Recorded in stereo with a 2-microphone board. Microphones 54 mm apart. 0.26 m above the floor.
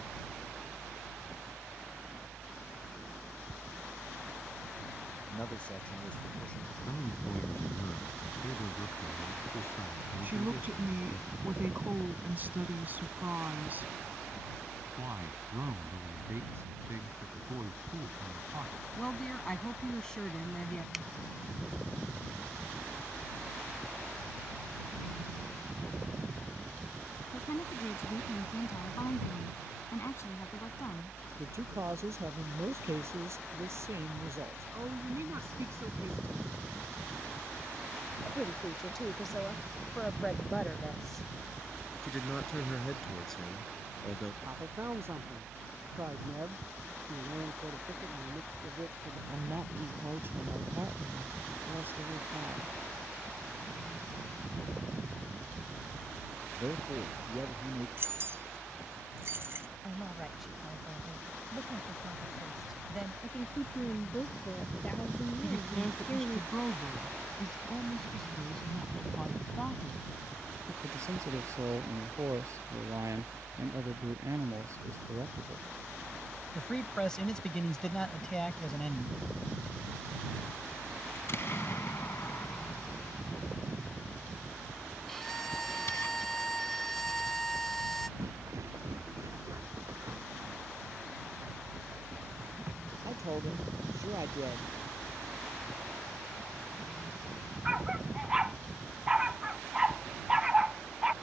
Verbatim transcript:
Another section was Patricia's. Coming forward from her, Theodore Driscoll walked at her side. She looked at me with a cold and steady surprise. Why, Rome, there were dates and figs that the boys pulled from their pockets. Well, dear, I hope you assured him that he had... Kenneth agreed to repaint the entire barn for me, and actually had the work done. The two causes have in most cases the same result. Oh, you need not speak so hastily. A pretty creature, too, Priscilla, for a bread-and-butter miss. She did not turn her head towards him, although... Papa found something, cried Neb. He ran for the cricket and mixed of it for the... I'm not eat mulch on my partner, was the reply. Therefore, whoever he may... I'm all right, she cried brightly. Look after Papa first. Then I can keep you in book for a thousand years. He declares that Mister Browborough is almost disposed not to fight battle. But the sensitive soul in a horse, or lion, and other brute animals is corruptible. The Free Press in its beginnings did not attack as an enemy. I told him. Sure I did.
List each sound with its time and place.
5.3 s a man speaking: 20° left (ahead or behind)
6.9 s a man speaking: 60° left (ahead or behind)
10.2 s a woman speaking: 35° right (ahead or behind)
15.0 s a man speaking: 55° right (ahead or behind)
19.0 s a woman speaking: 15° left (ahead or behind)
20.9 s a finger snap: 10° right (ahead or behind)
27.3 s a woman speaking: 60° left (ahead or behind)
31.4 s a man speaking: 60° right (ahead or behind)
34.7 s a woman speaking: 60° right (ahead or behind)
38.2 s a woman speaking: 5° left (ahead or behind)
42.0 s a man speaking: 5° left (ahead or behind)
44.4 s a man speaking: 50° right (ahead or behind)
49.3 s a woman speaking: 40° right (ahead or behind)
56.5 s a man speaking: 25° right (ahead or behind)
58.0 s keys jangling: 55° right (ahead or behind)
59.8 s a woman speaking: 5° right (ahead or behind)
63.2 s a woman speaking: 30° left (ahead or behind)
65.4 s a woman speaking: 10° left (ahead or behind)
70.8 s a man speaking: 65° right (ahead or behind)
76.5 s a man speaking: 15° left (ahead or behind)
81.2 s an explosion: 55° left (ahead or behind)
85.1 s a violin: 5° left (ahead or behind)
88.2 s footsteps: 75° right (ahead or behind); by 92.9 s 45° right (ahead or behind)
93.0 s a man speaking: 75° right (ahead or behind)
97.7 s a dog barking: 15° right (ahead or behind)